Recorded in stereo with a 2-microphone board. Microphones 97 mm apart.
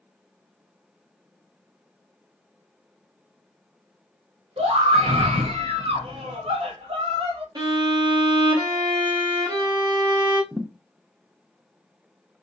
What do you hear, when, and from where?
4.6 s a scream: 80° right, 1.2 m
7.5 s a violin: 40° right (ahead or behind), 1.3 m
10.5 s a thud: 5° right (ahead or behind), 0.6 m